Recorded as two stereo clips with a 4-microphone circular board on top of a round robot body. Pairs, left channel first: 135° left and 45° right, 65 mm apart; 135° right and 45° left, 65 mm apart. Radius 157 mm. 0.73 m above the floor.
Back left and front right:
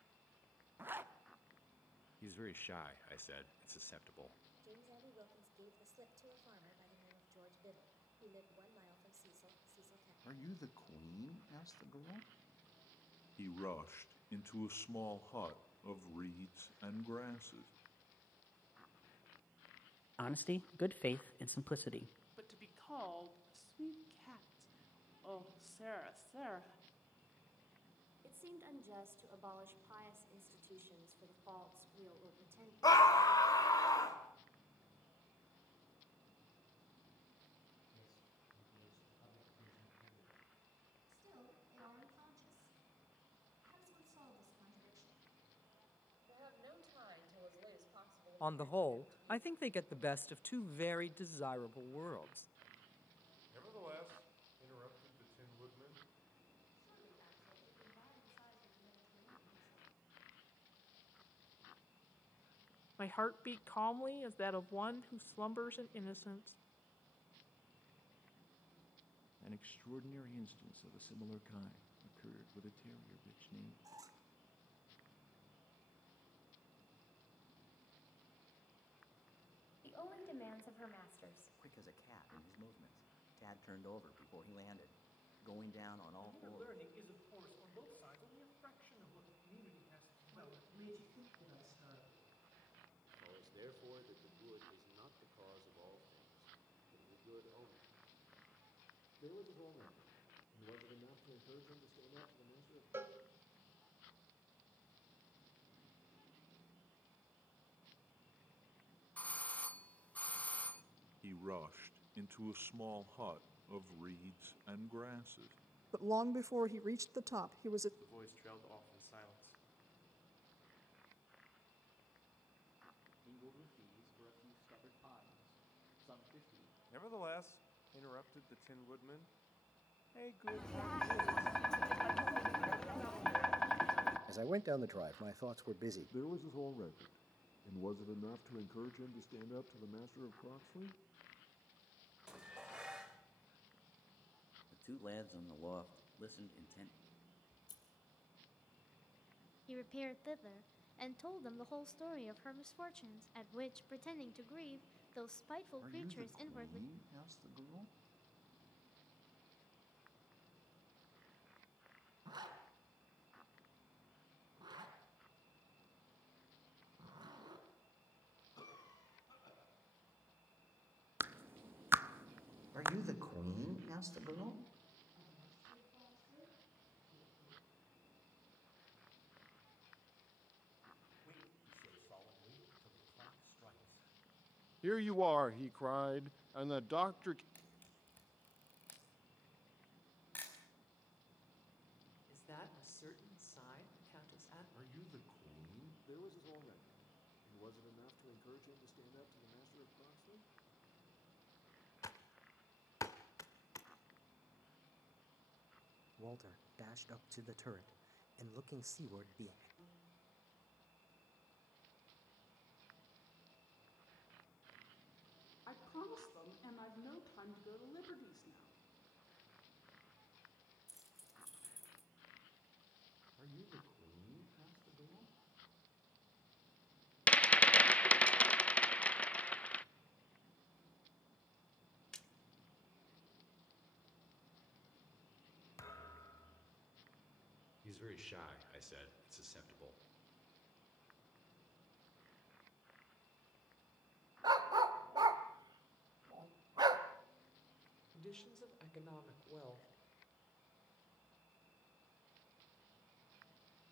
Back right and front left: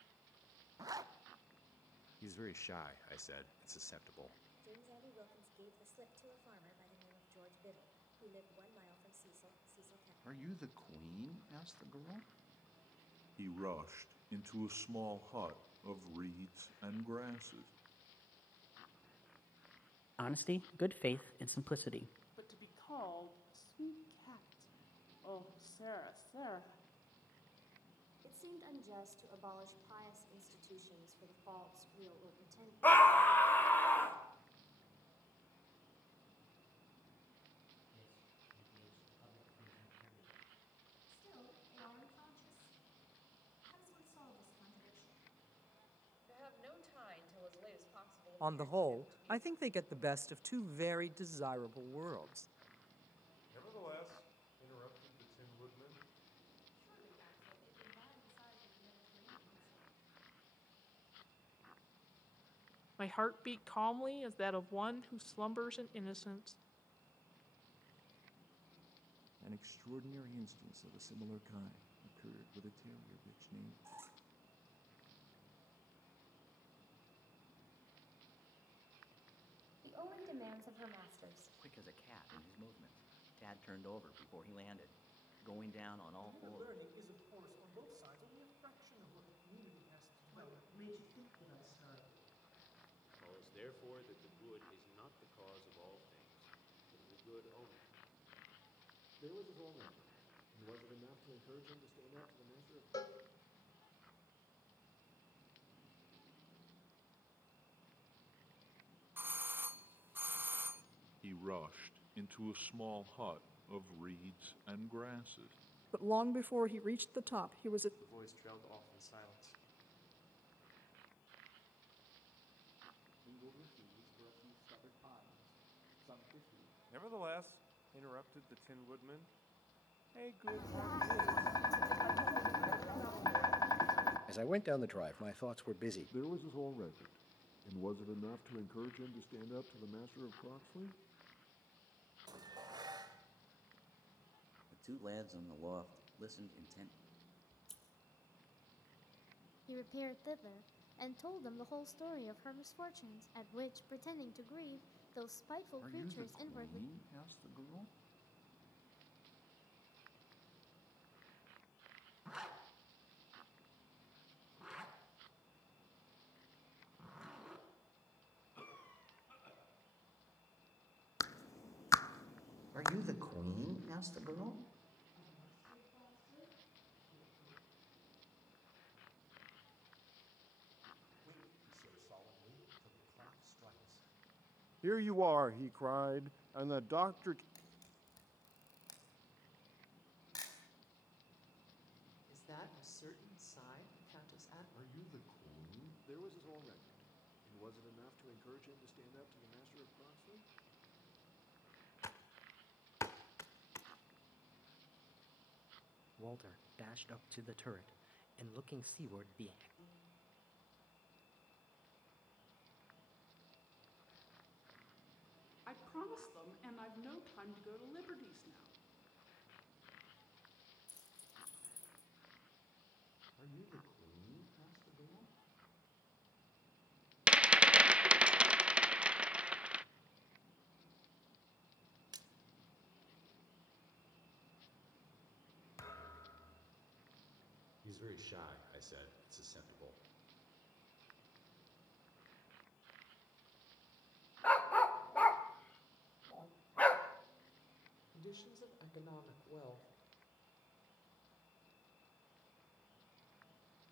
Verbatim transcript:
He's very shy, I said, and susceptible. James Andy Wilkins gave the slip to a farmer by the name of George Biddle, who lived one mile from Cecil, Cecil, Texas. Are you the queen? Asked the girl. He rushed into a small hut of reeds and grasses. Honesty, good faith, and simplicity. But to be called a sweet cat. Oh, Sarah, Sarah. It seemed unjust to abolish pious institutions for the false, real, or pretend. Still, they are unconscious. How does one solve this contradiction? They have no time until as late as possible. On the whole, I think they get the best of two very desirable worlds. Nevertheless, interrupted the Tin Woodman. My heart beat calmly as that of one who slumbers in innocence. An extraordinary instance of a similar kind occurred with a terrier bitch named... The only demands of her masters. Quick as a cat in his movements. Tad turned over before he landed, going down on all fours. Learning is, of course, on both sides only a fraction of what the community has to know. What made you think that I started? Because therefore that the good is not the cause of all things. It is a good only. There was his own number. And was it enough to encourage him to stand up to the master of... He rushed into a small hut of reeds and grasses. But long before he reached the top, he was at... The voice trailed off in silence. Nevertheless, interrupted the Tin Woodman. Hey, good As I went down the drive, my thoughts were busy. There was his whole record. And was it enough to encourage him to stand up to the master of Croxley? The two lads on the loft listened intently. He repaired thither, and told them the whole story of her misfortunes, at which, pretending to grieve, those spiteful Are creatures you the inwardly... Queen? Asked the girl. Are you the queen? Asked the girl. Wait, he said solemnly, till the clock strikes. Here you are, he cried, and the doctor... Is that a certain sign the Countess had? Are you the queen? There was his own record. And was it enough to encourage him to stand up to the master of Croxley? Walter dashed up to the turret, and looking seaward, the I promised them, and I've no time to go to Liberty's now. Are you the queen? Asked the girl. He's very shy, I said, susceptible. Conditions of economic wealth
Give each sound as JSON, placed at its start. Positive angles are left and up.
{"t": 0.8, "sound": "a zipper", "azimuth_deg": 15, "distance_m": 1.2}
{"t": 2.2, "sound": "a man speaking", "azimuth_deg": -170, "distance_m": 0.9}
{"t": 4.6, "sound": "a woman speaking", "azimuth_deg": -10, "distance_m": 3.0}
{"t": 10.2, "sound": "a man speaking", "azimuth_deg": 120, "distance_m": 1.4}
{"t": 13.4, "sound": "a man speaking", "azimuth_deg": 85, "distance_m": 1.4}
{"t": 20.2, "sound": "a man speaking", "azimuth_deg": 180, "distance_m": 0.7}
{"t": 22.4, "sound": "a woman speaking", "azimuth_deg": -135, "distance_m": 2.0}
{"t": 28.2, "sound": "a woman speaking", "azimuth_deg": 10, "distance_m": 3.5}
{"t": 32.8, "sound": "a scream", "azimuth_deg": 160, "distance_m": 4.0}
{"t": 37.9, "sound": "a man speaking", "azimuth_deg": 160, "distance_m": 6.5}
{"t": 41.1, "sound": "a woman speaking", "azimuth_deg": -85, "distance_m": 9.5}
{"t": 46.3, "sound": "a woman speaking", "azimuth_deg": -40, "distance_m": 5.0}
{"t": 48.4, "sound": "a man speaking", "azimuth_deg": 80, "distance_m": 0.6}
{"t": 53.5, "sound": "a man speaking", "azimuth_deg": -105, "distance_m": 4.5}
{"t": 56.8, "sound": "a woman speaking", "azimuth_deg": 165, "distance_m": 6.5}
{"t": 63.0, "sound": "a woman speaking", "azimuth_deg": 150, "distance_m": 0.9}
{"t": 69.4, "sound": "a man speaking", "azimuth_deg": 70, "distance_m": 1.0}
{"t": 73.8, "sound": "a squeak", "azimuth_deg": -10, "distance_m": 1.0}
{"t": 79.8, "sound": "a woman speaking", "azimuth_deg": 80, "distance_m": 4.5}
{"t": 81.6, "sound": "a man speaking", "azimuth_deg": 155, "distance_m": 1.8}
{"t": 86.2, "sound": "a man speaking", "azimuth_deg": 65, "distance_m": 5.5}
{"t": 90.3, "sound": "a woman speaking", "azimuth_deg": -95, "distance_m": 9.5}
{"t": 93.0, "sound": "a man speaking", "azimuth_deg": -60, "distance_m": 2.5}
{"t": 99.2, "sound": "a man speaking", "azimuth_deg": 130, "distance_m": 3.0}
{"t": 102.9, "sound": "a cowbell", "azimuth_deg": -105, "distance_m": 1.1}
{"t": 109.2, "sound": "a doorbell", "azimuth_deg": 80, "distance_m": 1.2}
{"t": 111.2, "sound": "a man speaking", "azimuth_deg": -10, "distance_m": 0.8}
{"t": 115.9, "sound": "a woman speaking", "azimuth_deg": -15, "distance_m": 0.8}
{"t": 118.0, "sound": "a man speaking", "azimuth_deg": -165, "distance_m": 3.0}
{"t": 123.2, "sound": "a man speaking", "azimuth_deg": 30, "distance_m": 3.0}
{"t": 126.9, "sound": "a man speaking", "azimuth_deg": 95, "distance_m": 1.2}
{"t": 130.5, "sound": "tapping", "azimuth_deg": -145, "distance_m": 2.5}
{"t": 134.3, "sound": "a man speaking", "azimuth_deg": -55, "distance_m": 0.7}
{"t": 136.1, "sound": "a man speaking", "azimuth_deg": 165, "distance_m": 1.0}
{"t": 142.3, "sound": "dishes clattering", "azimuth_deg": 35, "distance_m": 3.0}
{"t": 144.7, "sound": "a man speaking", "azimuth_deg": 80, "distance_m": 1.2}
{"t": 147.5, "sound": "scissors", "azimuth_deg": 140, "distance_m": 4.0}
{"t": 149.7, "sound": "a woman speaking", "azimuth_deg": -145, "distance_m": 1.0}
{"t": 155.8, "sound": "a man speaking", "azimuth_deg": -80, "distance_m": 1.7}
{"t": 162.2, "sound": "a zipper", "azimuth_deg": -40, "distance_m": 4.5}
{"t": 168.6, "sound": "a cough", "azimuth_deg": 160, "distance_m": 9.0}
{"t": 171.2, "sound": "a clap", "azimuth_deg": -100, "distance_m": 0.8}
{"t": 172.7, "sound": "a man speaking", "azimuth_deg": 0, "distance_m": 4.5}
{"t": 175.2, "sound": "a woman speaking", "azimuth_deg": -90, "distance_m": 10.0}
{"t": 181.2, "sound": "a man speaking", "azimuth_deg": 75, "distance_m": 5.5}
{"t": 184.8, "sound": "a man speaking", "azimuth_deg": 35, "distance_m": 0.5}
{"t": 187.6, "sound": "a camera shutter", "azimuth_deg": -160, "distance_m": 5.5}
{"t": 192.3, "sound": "a woman speaking", "azimuth_deg": -170, "distance_m": 4.0}
{"t": 194.7, "sound": "a man speaking", "azimuth_deg": -130, "distance_m": 2.5}
{"t": 196.1, "sound": "a man speaking", "azimuth_deg": 145, "distance_m": 2.0}
{"t": 202.0, "sound": "typing on a keyboard", "azimuth_deg": 175, "distance_m": 0.6}
{"t": 206.2, "sound": "a man speaking", "azimuth_deg": -20, "distance_m": 0.9}
{"t": 209.8, "sound": "a piano", "azimuth_deg": -125, "distance_m": 3.5}
{"t": 215.7, "sound": "a woman speaking", "azimuth_deg": 145, "distance_m": 3.5}
{"t": 220.9, "sound": "keys jangling", "azimuth_deg": -130, "distance_m": 2.5}
{"t": 223.4, "sound": "a man speaking", "azimuth_deg": -110, "distance_m": 3.5}
{"t": 227.3, "sound": "a rattle", "azimuth_deg": 95, "distance_m": 1.0}
{"t": 232.1, "sound": "a splash", "azimuth_deg": 55, "distance_m": 1.3}
{"t": 235.8, "sound": "a thud", "azimuth_deg": 180, "distance_m": 1.9}
{"t": 237.8, "sound": "a man speaking", "azimuth_deg": 40, "distance_m": 3.0}
{"t": 244.4, "sound": "a dog barking", "azimuth_deg": -65, "distance_m": 1.6}
{"t": 248.1, "sound": "a woman speaking", "azimuth_deg": -145, "distance_m": 3.5}